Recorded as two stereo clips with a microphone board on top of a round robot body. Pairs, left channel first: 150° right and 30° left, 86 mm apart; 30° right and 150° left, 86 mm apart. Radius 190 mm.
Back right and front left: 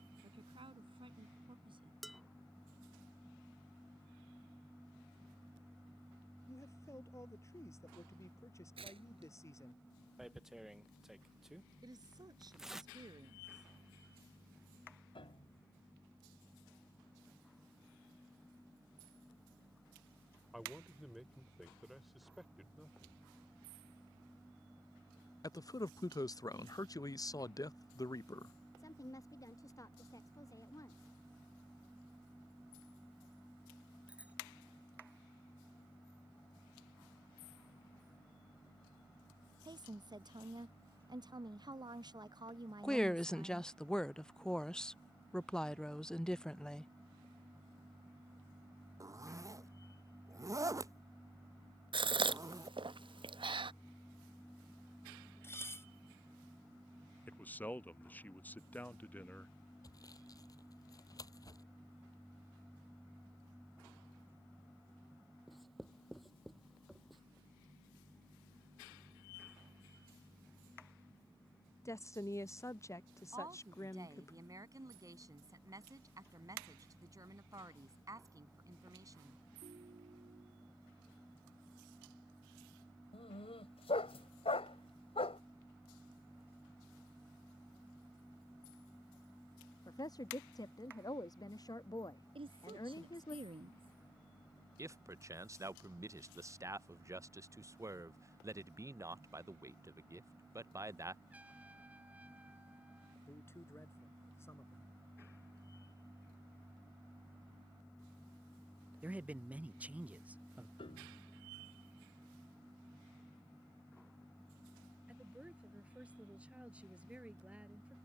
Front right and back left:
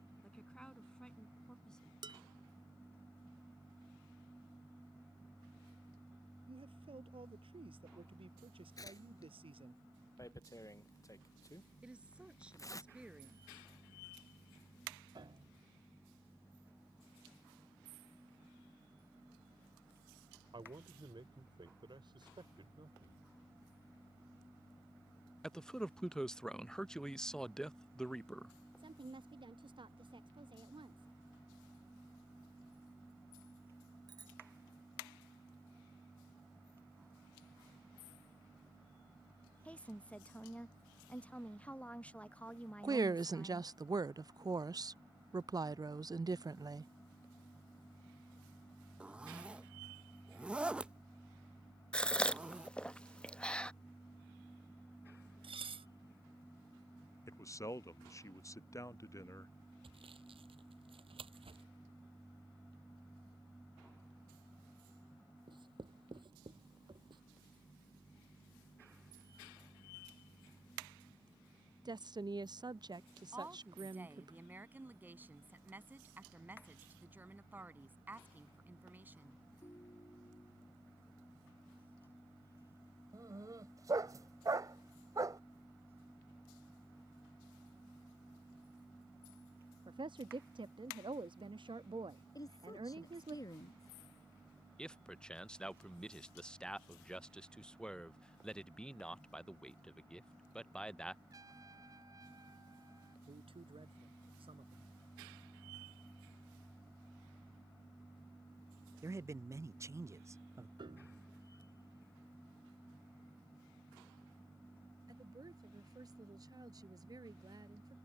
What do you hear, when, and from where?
0.2 s a woman speaking: 50° left
2.0 s dishes clattering: 120° left
6.5 s a man speaking: 150° left
8.8 s tearing paper: 20° left
10.2 s tearing paper: 55° right
11.8 s a woman speaking: 70° left
15.2 s a piano: 175° right
20.5 s a man speaking: 120° left
25.4 s a man speaking: 110° right
28.8 s a woman speaking: 160° left
34.1 s a bicycle bell: 105° left
39.6 s a woman speaking: 40° left
42.8 s a woman speaking: 130° left
49.0 s a zipper: 75° left
51.9 s a gasp: 50° left
55.4 s dishes clattering: 145° left
57.3 s a man speaking: 80° right
59.8 s sawing: 160° left
65.5 s writing: 120° left
71.8 s a woman speaking: 160° left
73.3 s a woman speaking: 80° left
79.6 s a ringtone: 30° left
83.1 s a dog barking: 160° right
89.9 s a woman speaking: 165° left
92.3 s a woman speaking: 15° left
94.8 s a man speaking: 40° left
101.3 s a trumpet: 105° left
103.3 s a man speaking: 145° left
109.0 s a man speaking: 100° left
110.8 s a piano: 175° right
115.1 s a woman speaking: 105° left